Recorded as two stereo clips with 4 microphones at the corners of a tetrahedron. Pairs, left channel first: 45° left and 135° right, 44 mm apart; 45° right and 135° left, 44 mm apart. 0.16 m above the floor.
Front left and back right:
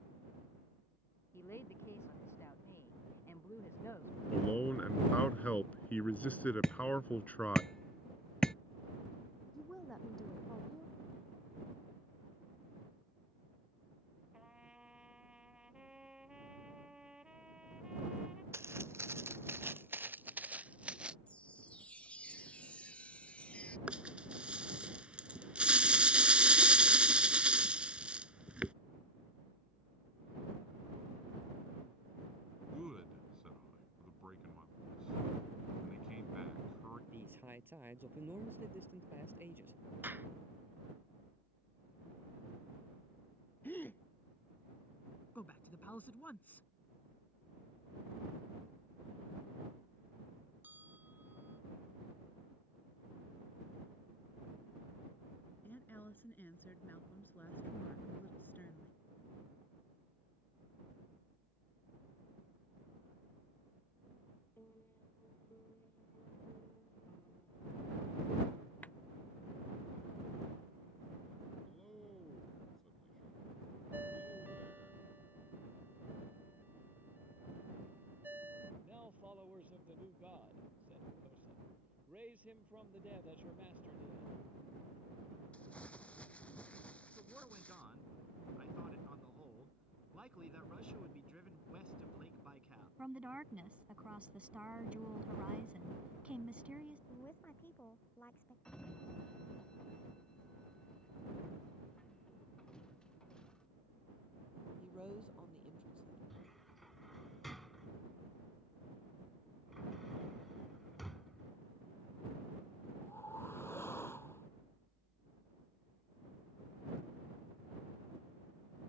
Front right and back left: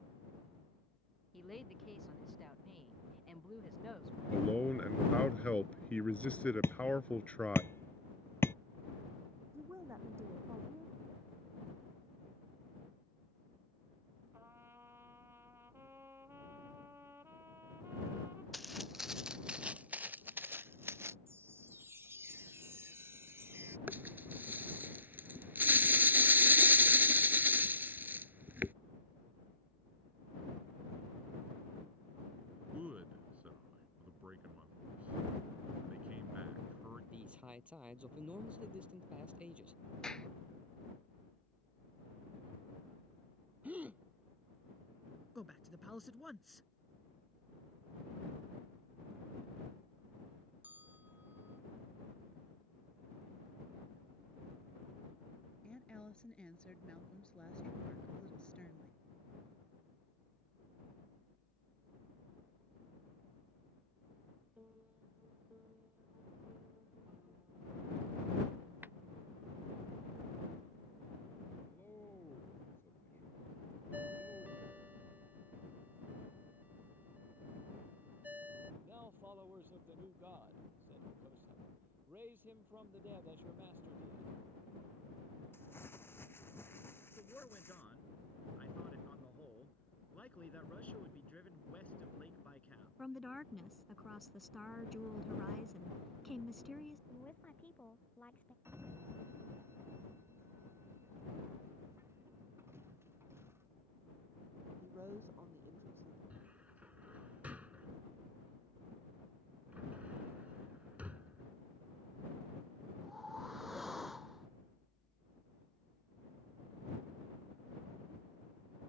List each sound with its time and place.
1.3 s a woman speaking: 45° left
4.3 s a man speaking: 5° left
6.6 s hammering: 30° right
9.5 s a woman speaking: 125° left
14.3 s a trumpet: 155° left
18.5 s footsteps: 135° right; by 21.2 s 155° left
21.3 s a chime: 105° left
23.9 s a rattle: 165° left
32.7 s a man speaking: 165° left
37.1 s a man speaking: 165° right
40.0 s a gunshot: 115° right
43.6 s a gasp: 85° left
45.4 s a man speaking: 45° left
50.6 s a bell: straight behind
55.6 s a woman speaking: 20° left
64.6 s a piano: 80° left
68.8 s a clap: 95° left
71.7 s a man speaking: 35° right
73.9 s a ringtone: 175° right
78.8 s a man speaking: 170° left
85.5 s crumpling: 15° right
87.2 s a man speaking: 85° right
93.0 s a woman speaking: 135° right
97.1 s a woman speaking: 10° left
98.7 s a sliding door: 115° left
104.8 s a woman speaking: 160° left
106.3 s a cupboard door: 130° left
113.0 s a whoosh: 50° left